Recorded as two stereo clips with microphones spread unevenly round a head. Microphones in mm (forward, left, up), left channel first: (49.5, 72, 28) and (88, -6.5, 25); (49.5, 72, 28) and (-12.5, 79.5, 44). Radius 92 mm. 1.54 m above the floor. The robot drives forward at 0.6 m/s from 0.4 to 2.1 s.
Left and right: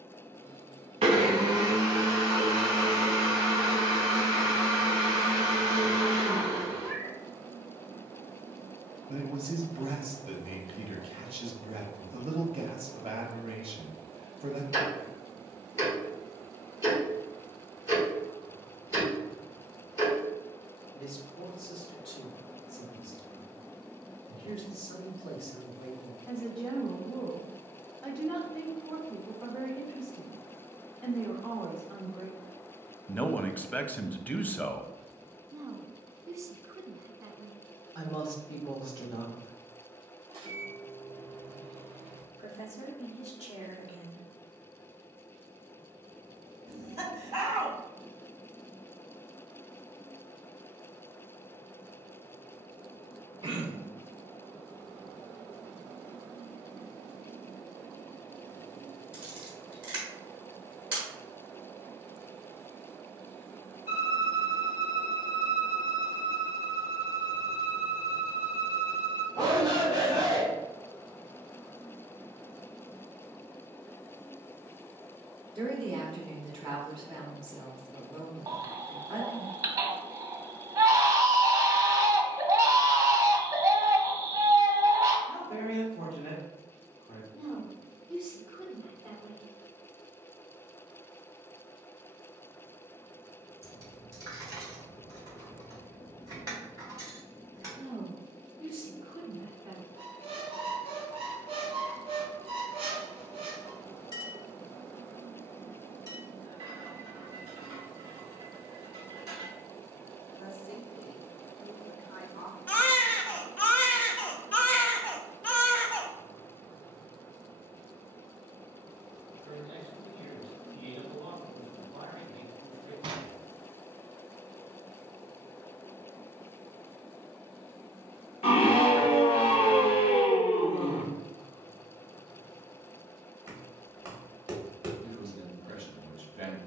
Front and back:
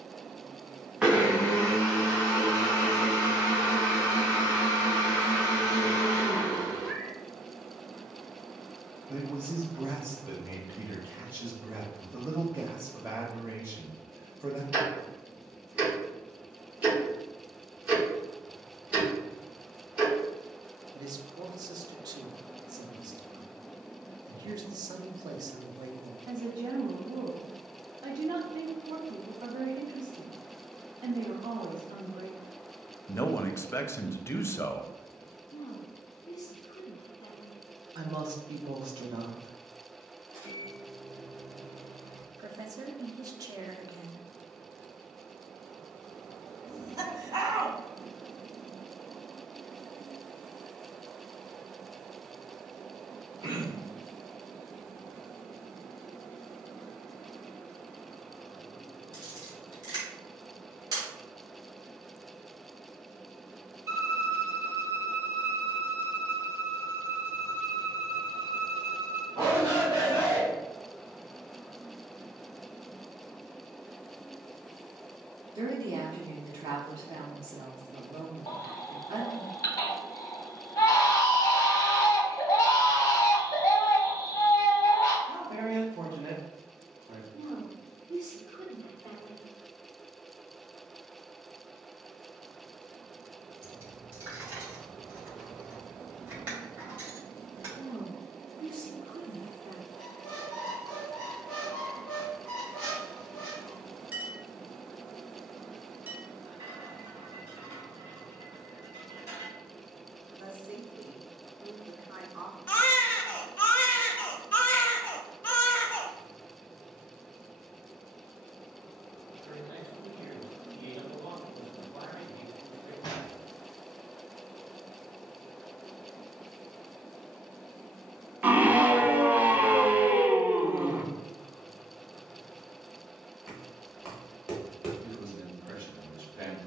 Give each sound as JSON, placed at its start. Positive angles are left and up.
{"t": 1.0, "sound": "a blender", "azimuth_deg": -110, "distance_m": 0.7}
{"t": 6.8, "sound": "a cat meowing", "azimuth_deg": 125, "distance_m": 1.2}
{"t": 9.1, "sound": "a man speaking", "azimuth_deg": -115, "distance_m": 0.7}
{"t": 14.7, "sound": "ticking", "azimuth_deg": 150, "distance_m": 1.3}
{"t": 20.9, "sound": "a man speaking", "azimuth_deg": 160, "distance_m": 0.7}
{"t": 26.3, "sound": "a woman speaking", "azimuth_deg": -165, "distance_m": 0.6}
{"t": 33.1, "sound": "a man speaking", "azimuth_deg": 45, "distance_m": 0.5}
{"t": 35.5, "sound": "a woman speaking", "azimuth_deg": -25, "distance_m": 0.5}
{"t": 38.0, "sound": "a woman speaking", "azimuth_deg": -175, "distance_m": 0.7}
{"t": 40.3, "sound": "a microwave", "azimuth_deg": -120, "distance_m": 2.0}
{"t": 42.3, "sound": "a woman speaking", "azimuth_deg": 150, "distance_m": 0.9}
{"t": 46.7, "sound": "laughter", "azimuth_deg": 150, "distance_m": 1.6}
{"t": 53.4, "sound": "throat clearing", "azimuth_deg": -130, "distance_m": 0.7}
{"t": 59.1, "sound": "a camera shutter", "azimuth_deg": -145, "distance_m": 0.9}
{"t": 63.9, "sound": "a violin", "azimuth_deg": 140, "distance_m": 1.3}
{"t": 69.3, "sound": "a shout", "azimuth_deg": -170, "distance_m": 2.0}
{"t": 75.5, "sound": "a woman speaking", "azimuth_deg": -160, "distance_m": 1.0}
{"t": 78.5, "sound": "a baby crying", "azimuth_deg": -55, "distance_m": 0.6}
{"t": 85.3, "sound": "a man speaking", "azimuth_deg": 170, "distance_m": 0.9}
{"t": 87.3, "sound": "a woman speaking", "azimuth_deg": -155, "distance_m": 1.5}
{"t": 93.6, "sound": "a dropped coin", "azimuth_deg": 170, "distance_m": 1.8}
{"t": 97.8, "sound": "a woman speaking", "azimuth_deg": -140, "distance_m": 0.7}
{"t": 100.0, "sound": "a squeak", "azimuth_deg": -90, "distance_m": 0.9}
{"t": 104.1, "sound": "a clink", "azimuth_deg": 145, "distance_m": 0.7}
{"t": 106.4, "sound": "a rattle", "azimuth_deg": -130, "distance_m": 1.8}
{"t": 110.3, "sound": "a woman speaking", "azimuth_deg": 105, "distance_m": 1.2}
{"t": 112.7, "sound": "a baby crying", "azimuth_deg": 55, "distance_m": 0.7}
{"t": 119.4, "sound": "a man speaking", "azimuth_deg": -130, "distance_m": 1.9}
{"t": 123.0, "sound": "knocking", "azimuth_deg": -70, "distance_m": 0.6}
{"t": 128.4, "sound": "a scream", "azimuth_deg": 115, "distance_m": 0.7}
{"t": 133.5, "sound": "knocking", "azimuth_deg": -120, "distance_m": 0.7}
{"t": 135.0, "sound": "a man speaking", "azimuth_deg": -125, "distance_m": 1.7}